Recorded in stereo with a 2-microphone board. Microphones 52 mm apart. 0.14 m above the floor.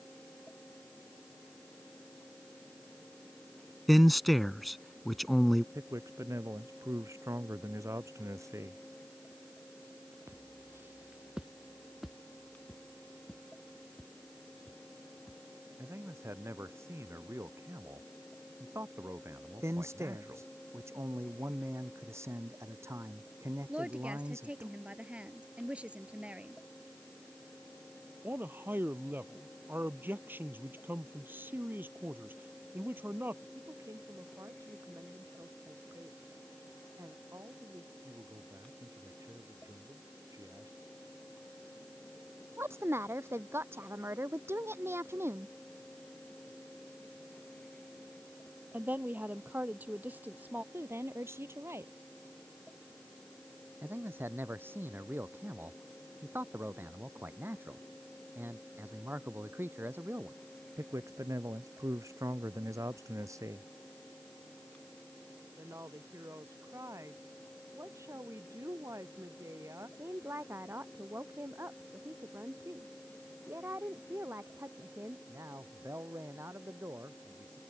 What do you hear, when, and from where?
3.9 s a man speaking: centre (ahead or behind)
5.7 s a man speaking: 70° right (ahead or behind)
10.3 s footsteps: 85° right; by 15.4 s 15° left (ahead or behind)
15.8 s a man speaking: 55° right (ahead or behind)
19.6 s a man speaking: 60° right (ahead or behind)
23.7 s a woman speaking: 20° right (ahead or behind)
28.2 s a man speaking: 40° right (ahead or behind)
33.5 s a woman speaking: 75° right (ahead or behind)
38.0 s a man speaking: 75° right (ahead or behind)
42.6 s a woman speaking: 55° right (ahead or behind)
48.7 s a woman speaking: 35° right (ahead or behind)
50.7 s a woman speaking: 55° right (ahead or behind)
53.8 s a man speaking: 40° right (ahead or behind)
60.8 s a man speaking: 80° right
65.6 s a woman speaking: 70° right (ahead or behind)
70.0 s a woman speaking: 50° right (ahead or behind)
75.3 s a man speaking: 60° right (ahead or behind)